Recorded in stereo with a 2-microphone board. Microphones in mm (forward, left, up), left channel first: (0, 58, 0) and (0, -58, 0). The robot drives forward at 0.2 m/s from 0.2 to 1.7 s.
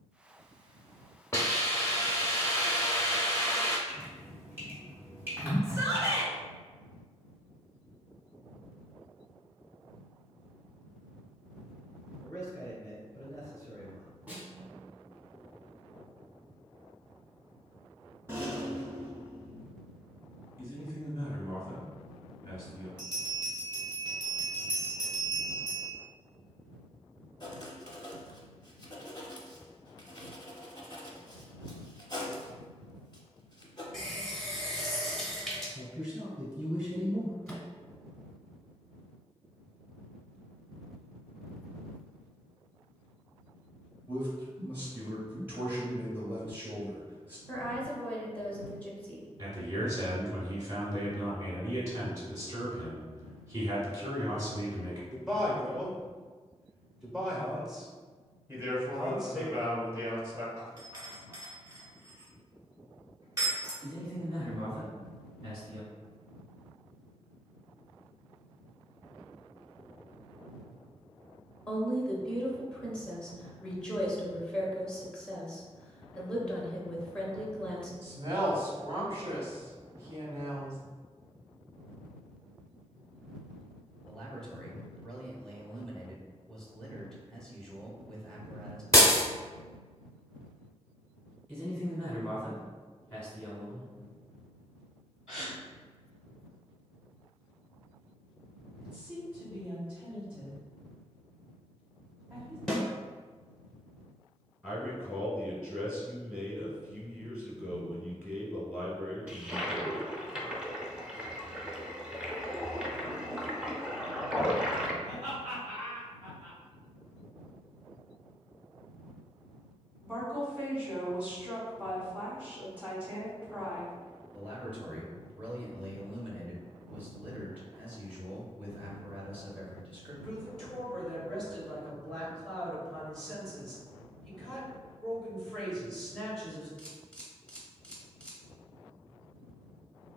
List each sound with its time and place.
1.3 s a hiss: 25° left (ahead or behind), 0.5 m; by 3.8 s 20° left (ahead or behind), 0.6 m
3.9 s dripping: 20° right (ahead or behind), 1.6 m
5.6 s a shout: 25° right (ahead or behind), 1.4 m
12.2 s a man speaking: 30° left (ahead or behind), 1.1 m
14.3 s a snare drum: 15° right (ahead or behind), 0.8 m
18.3 s a rattle: 20° right (ahead or behind), 0.7 m
20.6 s a man speaking: 35° left (ahead or behind), 1.7 m
23.0 s a bell: 50° right (ahead or behind), 1.7 m
27.4 s writing: 35° left (ahead or behind), 0.6 m
33.9 s a running tap: centre (ahead or behind), 0.8 m
35.8 s a man speaking: 5° right (ahead or behind), 1.0 m
37.5 s a microwave: 10° left (ahead or behind), 0.7 m
44.1 s a man speaking: 15° right (ahead or behind), 1.8 m
47.5 s a woman speaking: 15° left (ahead or behind), 1.0 m
49.4 s a man speaking: 25° right (ahead or behind), 1.5 m
55.1 s a man speaking: 5° right (ahead or behind), 0.9 m
58.5 s a man speaking: 25° right (ahead or behind), 1.1 m
60.6 s a doorbell: 25° right (ahead or behind), 1.5 m
63.8 s a man speaking: 40° right (ahead or behind), 1.4 m
71.7 s a woman speaking: 10° left (ahead or behind), 1.0 m
78.0 s a woman speaking: 30° right (ahead or behind), 1.9 m
84.1 s a man speaking: 5° left (ahead or behind), 1.0 m
88.9 s breaking glass: 25° left (ahead or behind), 0.7 m
91.5 s a man speaking: 15° left (ahead or behind), 1.2 m
95.3 s a gasp: 5° right (ahead or behind), 1.3 m
98.8 s a woman speaking: 10° right (ahead or behind), 1.5 m
102.7 s a snare drum: 5° left (ahead or behind), 0.6 m
104.6 s a man speaking: centre (ahead or behind), 1.0 m
109.3 s a toilet flushing: 10° right (ahead or behind), 0.5 m
115.0 s laughter: 5° left (ahead or behind), 1.8 m
120.0 s a woman speaking: 10° right (ahead or behind), 1.5 m
124.3 s a man speaking: 15° right (ahead or behind), 1.2 m
130.2 s a woman speaking: 5° left (ahead or behind), 1.7 m
136.8 s a camera shutter: 10° left (ahead or behind), 0.8 m